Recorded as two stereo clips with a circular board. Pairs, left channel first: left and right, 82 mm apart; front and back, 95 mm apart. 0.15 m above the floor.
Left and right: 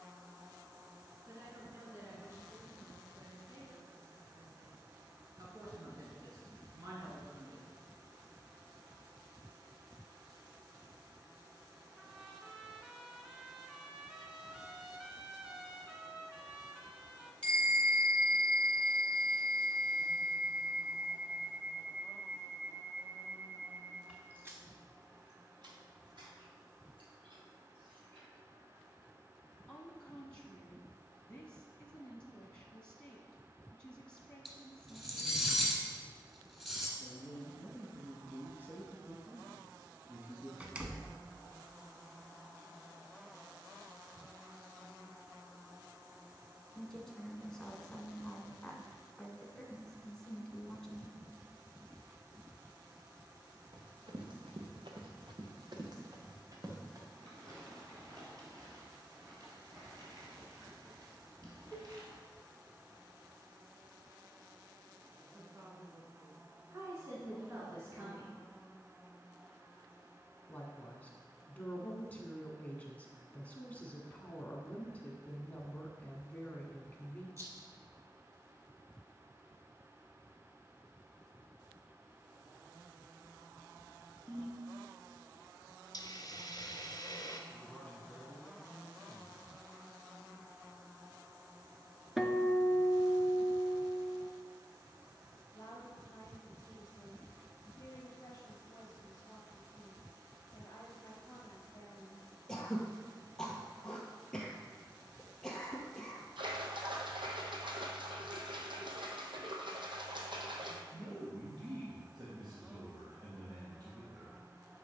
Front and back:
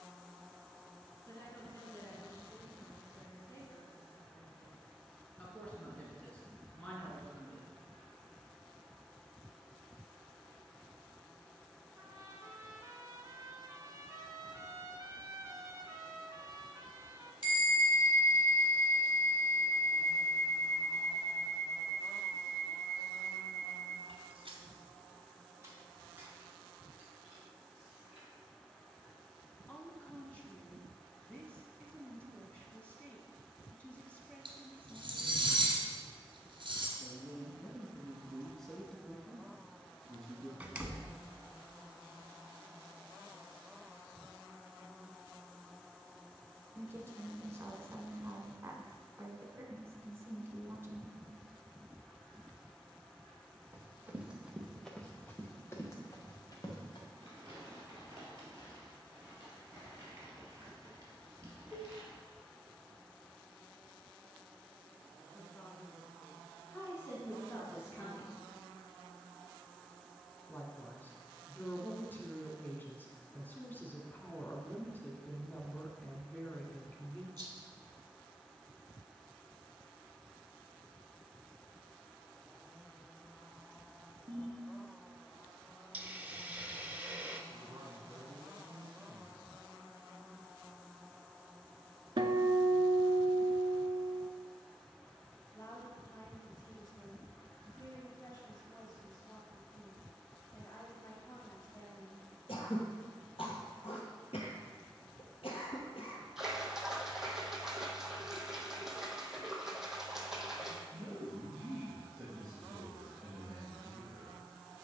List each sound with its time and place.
1.3 s a woman speaking: 45° right, 1.9 m
5.4 s a man speaking: 70° right, 2 m
12.0 s a trumpet: 165° right, 0.9 m
17.4 s a bell: 15° left, 2.5 m
24.1 s footsteps: 165° right, 1.2 m; by 28.3 s 100° right, 5 m
29.7 s a woman speaking: 45° left, 1.0 m
34.5 s cutlery clinking: 175° right, 1.6 m
37.0 s a man speaking: 80° right, 1.0 m
40.6 s a door slam: 130° right, 0.7 m
46.8 s a woman speaking: 165° left, 1.2 m
53.7 s running footsteps: 115° right, 1.7 m; by 57.1 s 40° right, 2.5 m
57.2 s crumpling: 125° right, 2.5 m
61.7 s dishes clattering: 35° left, 0.7 m
65.3 s a woman speaking: 55° right, 1.7 m
66.7 s a woman speaking: 50° right, 2 m
70.5 s a woman speaking: 45° left, 1.2 m
77.4 s a rattle: 135° right, 1.3 m
84.3 s a ringtone: 105° right, 3 m
85.9 s a hiss: 110° left, 0.8 m
87.5 s a man speaking: 165° left, 1.4 m
92.2 s a guitar: straight behind, 0.6 m
95.5 s a woman speaking: 50° left, 1.8 m
102.5 s throat clearing: 5° left, 1.3 m
106.4 s a splash: 95° right, 1.0 m
110.9 s a man speaking: 90° right, 3.5 m